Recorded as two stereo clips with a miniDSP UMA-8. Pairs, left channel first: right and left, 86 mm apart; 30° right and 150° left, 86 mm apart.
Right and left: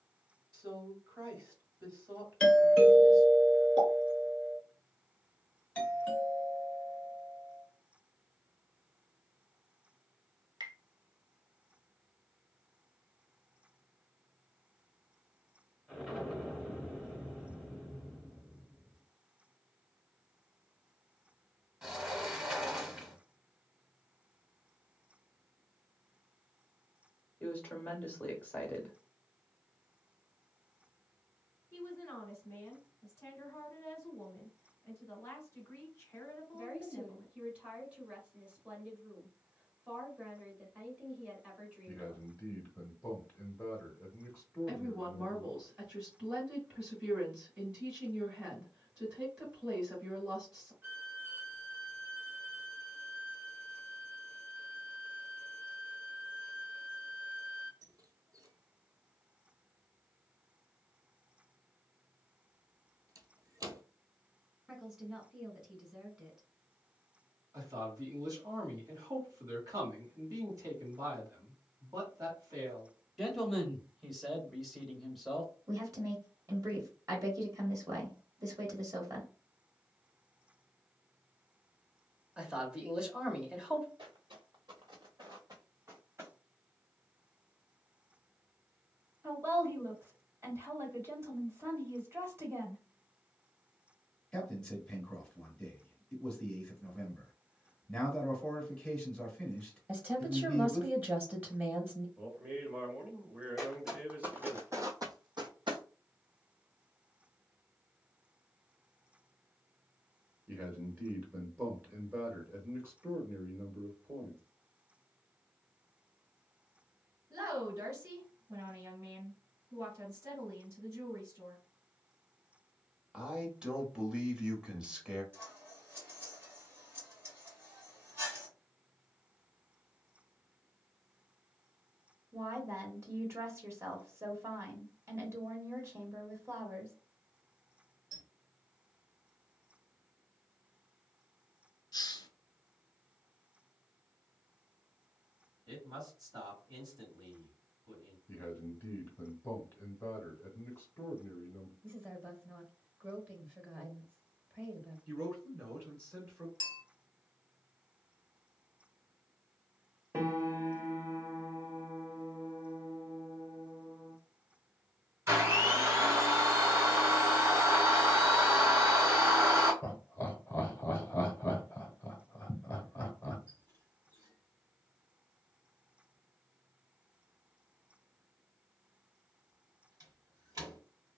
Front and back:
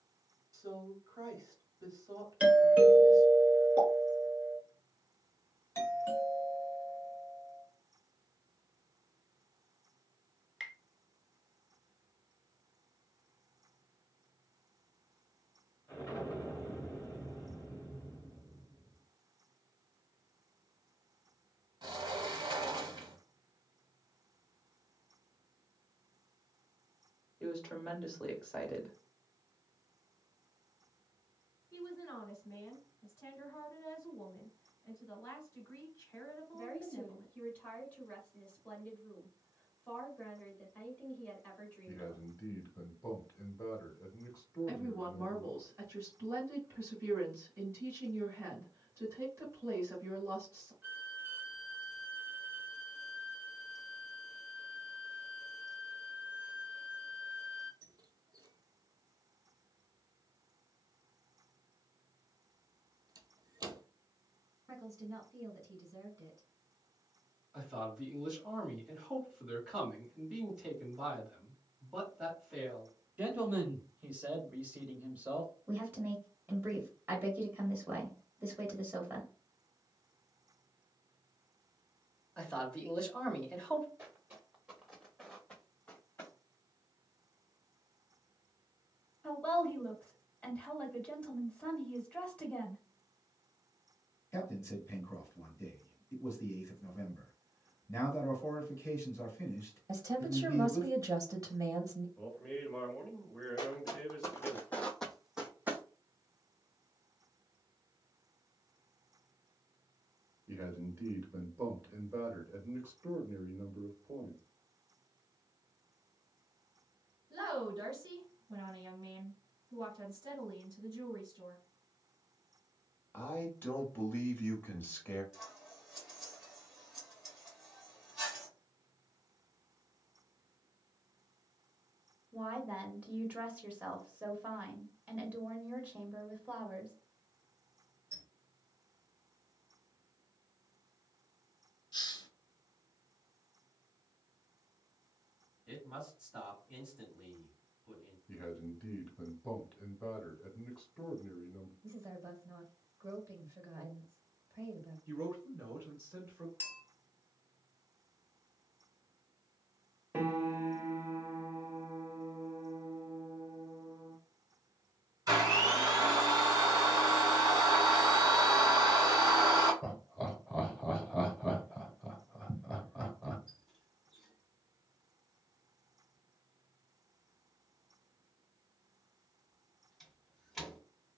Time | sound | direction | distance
0.5 | a woman speaking | 120° left | 1.8 m
2.4 | a doorbell | 160° right | 1.5 m
3.8 | a pop | 95° left | 1.5 m
5.8 | a doorbell | 25° right | 1.4 m
10.6 | tapping | 60° left | 0.8 m
15.9 | an explosion | straight ahead | 1.8 m
21.8 | a sliding door | 170° left | 0.7 m
27.4 | a woman speaking | 90° right | 1.0 m
31.7 | a woman speaking | 50° right | 1.3 m
36.5 | a woman speaking | 25° left | 1.4 m
41.9 | a man speaking | 25° right | 1.1 m
44.7 | a woman speaking | 135° left | 1.6 m
50.8 | a violin | 115° left | 0.6 m
57.8 | a squeak | 120° left | 0.5 m
64.7 | a woman speaking | 160° left | 1.2 m
67.5 | a man speaking | 70° left | 1.9 m
73.2 | a man speaking | 175° left | 1.0 m
75.7 | a woman speaking | 95° left | 1.2 m
82.4 | a man speaking | 30° left | 0.9 m
84.0 | footsteps | 85° left | 1.7 m
89.2 | a woman speaking | 40° left | 1.3 m
94.3 | a man speaking | 20° right | 1.4 m
99.9 | a woman speaking | 145° left | 1.1 m
102.2 | a man speaking | 40° left | 0.9 m
103.6 | footsteps | straight ahead | 1.1 m
110.5 | a man speaking | 120° left | 1.0 m
117.3 | a woman speaking | 135° left | 1.9 m
123.1 | a man speaking | 15° left | 1.0 m
125.3 | scissors | 70° left | 1.6 m
132.3 | a woman speaking | 95° left | 1.0 m
138.1 | a squeak | 100° left | 0.6 m
141.9 | a hiss | 60° right | 0.7 m
145.7 | a man speaking | 70° left | 1.9 m
148.3 | a man speaking | 95° right | 1.1 m
151.8 | a woman speaking | 140° left | 1.1 m
155.1 | a man speaking | 115° left | 0.9 m
156.6 | a bell | 85° left | 0.8 m
160.1 | a piano | 100° left | 0.8 m
165.3 | a blender | 130° left | 1.8 m
169.8 | laughter | 100° right | 1.0 m
173.5 | a squeak | 60° left | 1.2 m